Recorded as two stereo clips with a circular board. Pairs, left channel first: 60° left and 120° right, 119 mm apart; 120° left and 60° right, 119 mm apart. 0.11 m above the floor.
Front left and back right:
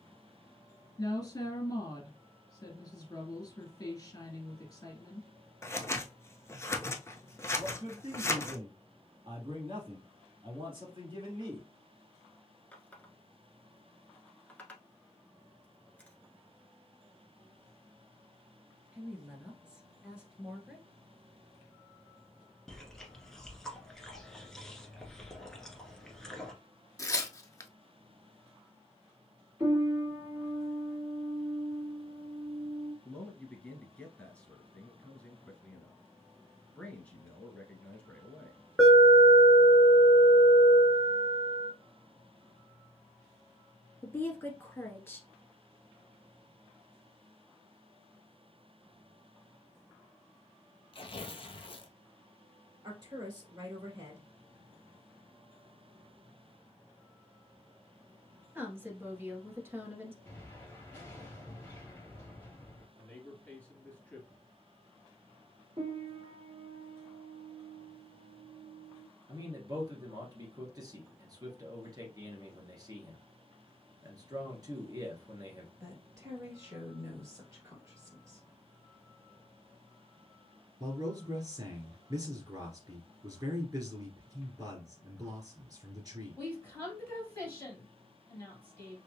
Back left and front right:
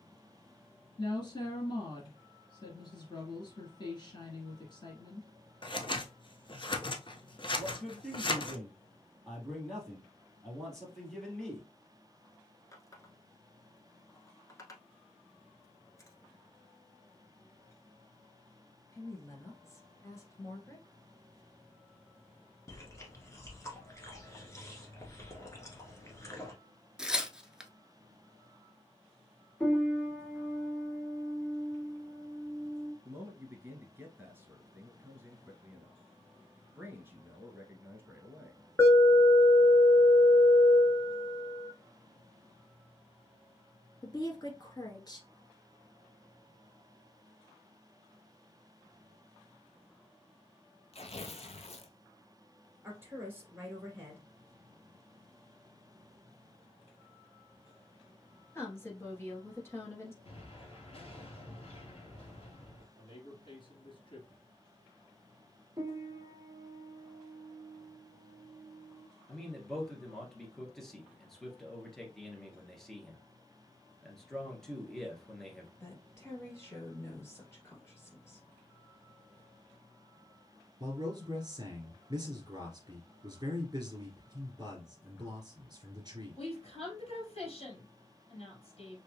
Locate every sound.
1.0 s a woman speaking: 100° left, 2 m
5.6 s scissors: 115° left, 0.6 m
7.6 s a man speaking: 155° right, 2.5 m
12.7 s a running tap: 120° left, 1.0 m
18.9 s a woman speaking: 165° left, 1.4 m
22.7 s chewing: 140° left, 1.1 m
27.0 s tearing paper: 20° left, 0.6 m
29.6 s a piano: 165° right, 2 m
33.0 s a man speaking: 5° right, 1.2 m
38.8 s an alarm: 170° left, 1.2 m
44.0 s a woman speaking: 115° left, 1.2 m
50.9 s tearing paper: 100° left, 0.6 m
52.8 s a woman speaking: 120° right, 2 m
58.5 s a woman speaking: straight behind, 1.6 m
60.2 s an explosion: 125° left, 2.5 m
63.0 s a man speaking: 130° left, 1.8 m
65.8 s a piano: 110° right, 0.8 m
69.3 s a man speaking: 155° right, 1.5 m
75.8 s a woman speaking: 175° right, 2.5 m
80.8 s a man speaking: 90° right, 2 m
86.4 s a woman speaking: 125° left, 2.5 m